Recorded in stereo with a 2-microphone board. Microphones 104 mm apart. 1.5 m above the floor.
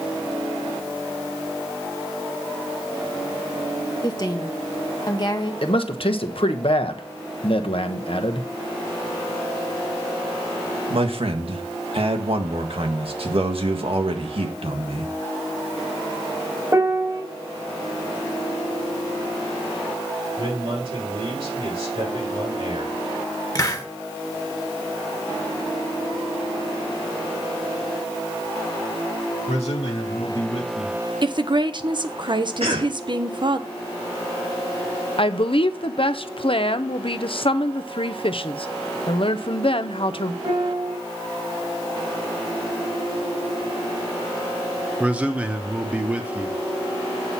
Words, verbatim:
Fifteen. Hungarian. It must have tasted pretty bad, Ned Land added. My friend, add one more kindness to those you have already heaped on me. When London leaves, he is stepping on air. Brazilian will be with you. If the greatness of Christ is his being Father, I believe the best plan will be to summon the three fishes and learn from them how to... Brazilian will be with you.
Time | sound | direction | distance
4.0 | a woman speaking | 40° left (ahead or behind) | 1.6 m
5.6 | a man speaking | 60° left (ahead or behind) | 1.0 m
10.9 | a man speaking | 65° right (ahead or behind) | 1.5 m
16.7 | a piano | 25° right (ahead or behind) | 1.4 m
20.4 | a man speaking | 55° right (ahead or behind) | 6.5 m
23.6 | a hiss | 35° left (ahead or behind) | 1.3 m
29.5 | a man speaking | 75° left (ahead or behind) | 1.8 m
31.2 | a woman speaking | 50° right (ahead or behind) | 1.0 m
32.6 | a cough | 75° right (ahead or behind) | 1.6 m
35.2 | a woman speaking | 60° left (ahead or behind) | 0.6 m
40.4 | a piano | 45° right (ahead or behind) | 4 m
45.0 | a man speaking | 10° right (ahead or behind) | 0.9 m